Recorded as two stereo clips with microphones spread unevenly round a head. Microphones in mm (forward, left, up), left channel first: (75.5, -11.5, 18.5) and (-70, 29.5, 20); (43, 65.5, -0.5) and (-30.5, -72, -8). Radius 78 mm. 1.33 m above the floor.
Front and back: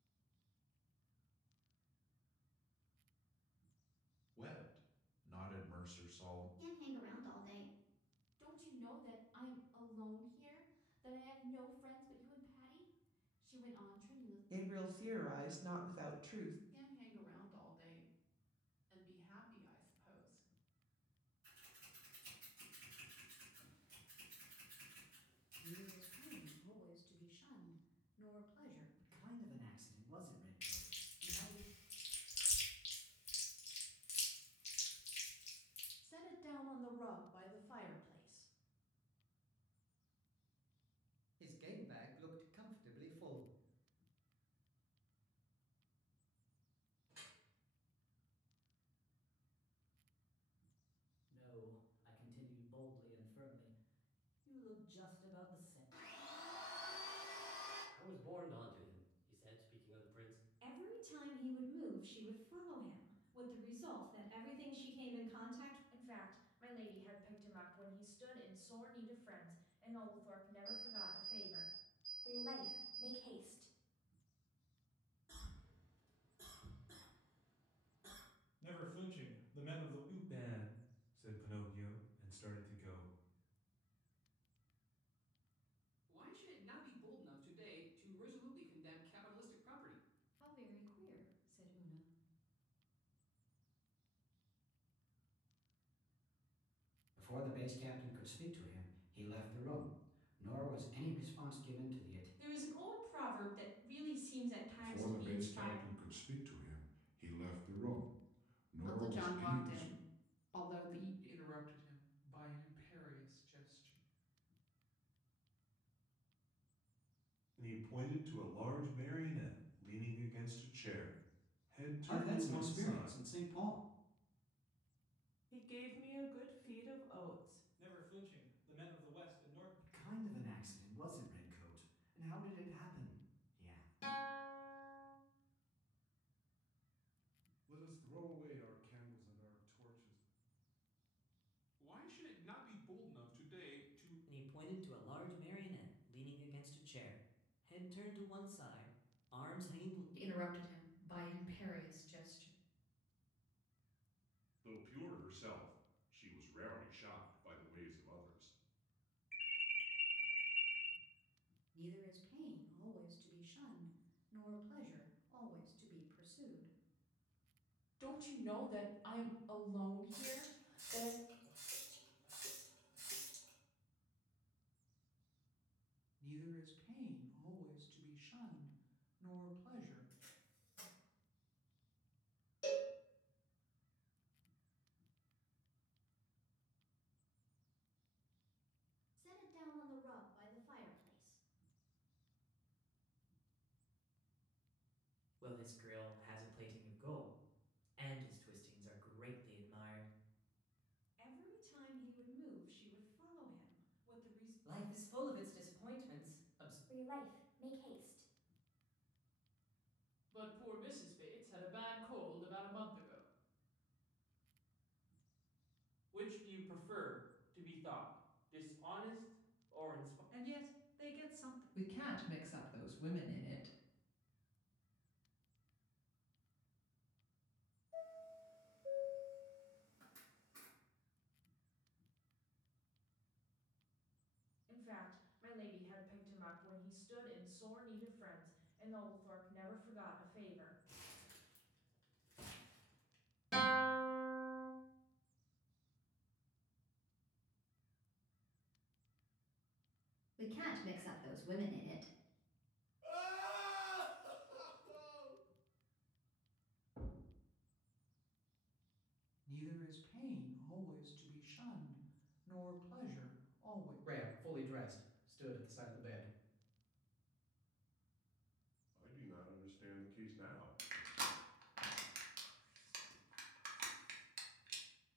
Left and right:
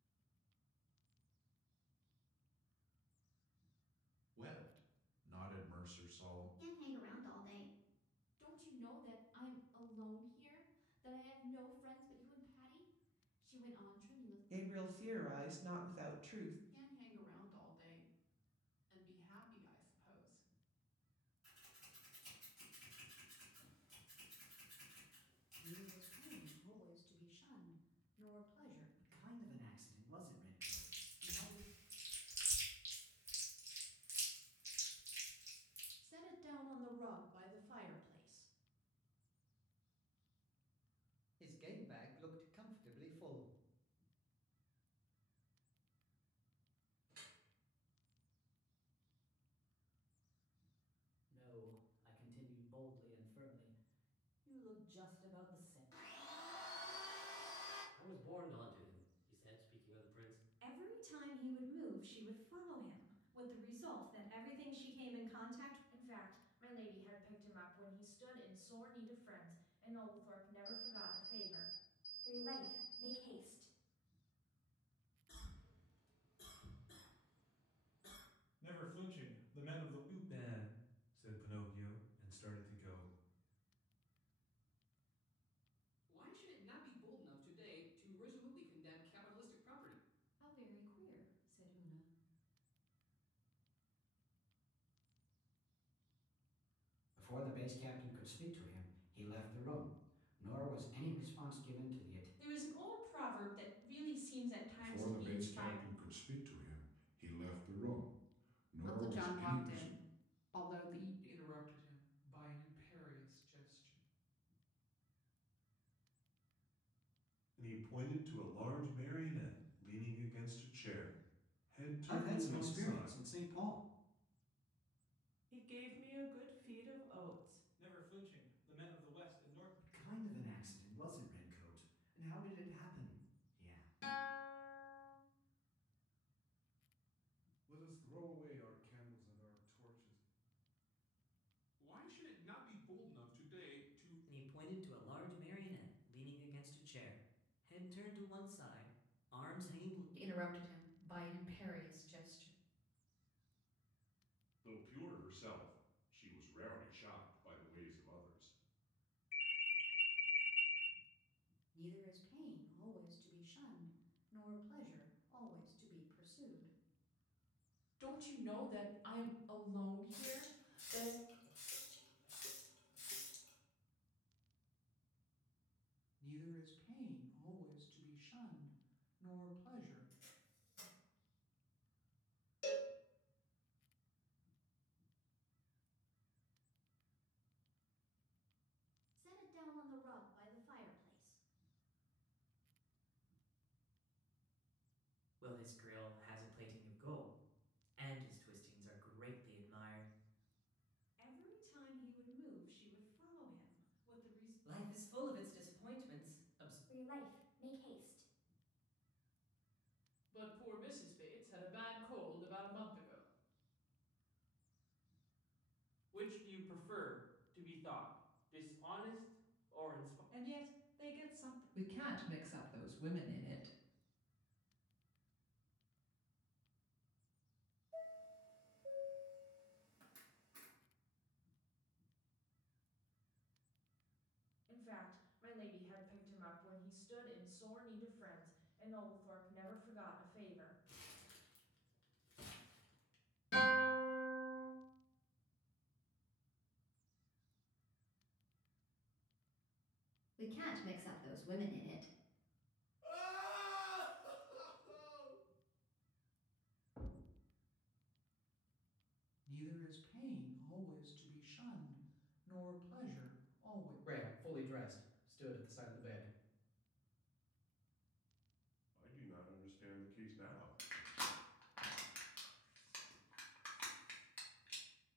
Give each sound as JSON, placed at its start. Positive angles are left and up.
{"t": 4.4, "sound": "a man speaking", "azimuth_deg": -110, "distance_m": 0.6}
{"t": 6.6, "sound": "a woman speaking", "azimuth_deg": 130, "distance_m": 1.2}
{"t": 8.4, "sound": "a woman speaking", "azimuth_deg": 105, "distance_m": 1.3}
{"t": 14.5, "sound": "a woman speaking", "azimuth_deg": -145, "distance_m": 0.5}
{"t": 16.7, "sound": "a woman speaking", "azimuth_deg": 85, "distance_m": 1.4}
{"t": 21.4, "sound": "scissors", "azimuth_deg": 150, "distance_m": 1.2}
{"t": 25.6, "sound": "a woman speaking", "azimuth_deg": 15, "distance_m": 0.7}
{"t": 29.0, "sound": "a man speaking", "azimuth_deg": -135, "distance_m": 0.6}
{"t": 30.6, "sound": "chewing", "azimuth_deg": -50, "distance_m": 0.6}
{"t": 36.0, "sound": "a woman speaking", "azimuth_deg": -90, "distance_m": 0.6}
{"t": 41.4, "sound": "a man speaking", "azimuth_deg": 155, "distance_m": 0.6}
{"t": 47.1, "sound": "dripping", "azimuth_deg": -125, "distance_m": 1.3}
{"t": 51.3, "sound": "a man speaking", "azimuth_deg": -40, "distance_m": 0.7}
{"t": 55.9, "sound": "a blender", "azimuth_deg": 25, "distance_m": 0.7}
{"t": 57.9, "sound": "a man speaking", "azimuth_deg": 85, "distance_m": 1.5}
{"t": 60.6, "sound": "a woman speaking", "azimuth_deg": -135, "distance_m": 0.7}
{"t": 65.9, "sound": "a woman speaking", "azimuth_deg": 75, "distance_m": 1.4}
{"t": 70.7, "sound": "an alarm clock", "azimuth_deg": 65, "distance_m": 1.4}
{"t": 72.2, "sound": "a woman speaking", "azimuth_deg": 70, "distance_m": 1.3}
{"t": 75.3, "sound": "a cough", "azimuth_deg": 90, "distance_m": 1.3}
{"t": 78.6, "sound": "a man speaking", "azimuth_deg": 25, "distance_m": 0.8}
{"t": 80.1, "sound": "a man speaking", "azimuth_deg": 60, "distance_m": 0.9}
{"t": 86.1, "sound": "a man speaking", "azimuth_deg": 120, "distance_m": 1.3}
{"t": 90.4, "sound": "a woman speaking", "azimuth_deg": 70, "distance_m": 1.1}
{"t": 97.2, "sound": "a man speaking", "azimuth_deg": 125, "distance_m": 1.6}
{"t": 102.4, "sound": "a woman speaking", "azimuth_deg": 125, "distance_m": 1.4}
{"t": 104.8, "sound": "a man speaking", "azimuth_deg": -155, "distance_m": 0.5}
{"t": 108.8, "sound": "a woman speaking", "azimuth_deg": 25, "distance_m": 0.5}
{"t": 111.2, "sound": "a woman speaking", "azimuth_deg": 120, "distance_m": 1.4}
{"t": 117.6, "sound": "a man speaking", "azimuth_deg": 100, "distance_m": 1.5}
{"t": 122.1, "sound": "a man speaking", "azimuth_deg": 45, "distance_m": 0.9}
{"t": 125.5, "sound": "a woman speaking", "azimuth_deg": -80, "distance_m": 0.6}
{"t": 127.8, "sound": "a man speaking", "azimuth_deg": 120, "distance_m": 1.2}
{"t": 129.8, "sound": "a man speaking", "azimuth_deg": 80, "distance_m": 1.2}
{"t": 134.0, "sound": "a guitar", "azimuth_deg": 40, "distance_m": 0.6}
{"t": 137.7, "sound": "a man speaking", "azimuth_deg": 170, "distance_m": 0.5}
{"t": 141.8, "sound": "a man speaking", "azimuth_deg": 70, "distance_m": 0.8}
{"t": 144.3, "sound": "a man speaking", "azimuth_deg": 40, "distance_m": 0.6}
{"t": 150.1, "sound": "a woman speaking", "azimuth_deg": -40, "distance_m": 0.9}
{"t": 154.6, "sound": "a man speaking", "azimuth_deg": 120, "distance_m": 0.9}
{"t": 159.3, "sound": "an alarm", "azimuth_deg": 75, "distance_m": 0.6}
{"t": 161.7, "sound": "a woman speaking", "azimuth_deg": 130, "distance_m": 0.8}
{"t": 168.0, "sound": "a woman speaking", "azimuth_deg": 45, "distance_m": 0.9}
{"t": 170.1, "sound": "a running tap", "azimuth_deg": 95, "distance_m": 0.6}
{"t": 176.2, "sound": "a woman speaking", "azimuth_deg": 125, "distance_m": 1.0}
{"t": 180.1, "sound": "tape being pulled", "azimuth_deg": 60, "distance_m": 1.2}
{"t": 182.6, "sound": "a cowbell", "azimuth_deg": 45, "distance_m": 0.5}
{"t": 189.2, "sound": "a woman speaking", "azimuth_deg": -135, "distance_m": 0.9}
{"t": 195.4, "sound": "a man speaking", "azimuth_deg": -135, "distance_m": 0.8}
{"t": 201.2, "sound": "a woman speaking", "azimuth_deg": 130, "distance_m": 1.6}
{"t": 204.7, "sound": "a man speaking", "azimuth_deg": -125, "distance_m": 1.0}
{"t": 206.9, "sound": "a woman speaking", "azimuth_deg": 85, "distance_m": 1.4}
{"t": 210.3, "sound": "a woman speaking", "azimuth_deg": 105, "distance_m": 1.3}
{"t": 216.1, "sound": "a man speaking", "azimuth_deg": 115, "distance_m": 1.4}
{"t": 220.3, "sound": "a woman speaking", "azimuth_deg": 180, "distance_m": 0.8}
{"t": 221.8, "sound": "a woman speaking", "azimuth_deg": -70, "distance_m": 0.8}
{"t": 227.9, "sound": "a chime", "azimuth_deg": -155, "distance_m": 0.8}
{"t": 234.7, "sound": "a woman speaking", "azimuth_deg": 135, "distance_m": 1.0}
{"t": 240.9, "sound": "crumpling", "azimuth_deg": 55, "distance_m": 0.8}
{"t": 243.5, "sound": "a guitar", "azimuth_deg": 75, "distance_m": 1.2}
{"t": 250.4, "sound": "a woman speaking", "azimuth_deg": 115, "distance_m": 1.2}
{"t": 253.0, "sound": "crying", "azimuth_deg": 125, "distance_m": 1.3}
{"t": 257.0, "sound": "a thud", "azimuth_deg": 150, "distance_m": 0.7}
{"t": 259.5, "sound": "a woman speaking", "azimuth_deg": 55, "distance_m": 1.0}
{"t": 264.1, "sound": "a man speaking", "azimuth_deg": 115, "distance_m": 1.3}
{"t": 268.9, "sound": "a man speaking", "azimuth_deg": 105, "distance_m": 0.8}
{"t": 270.8, "sound": "crushing", "azimuth_deg": 145, "distance_m": 0.6}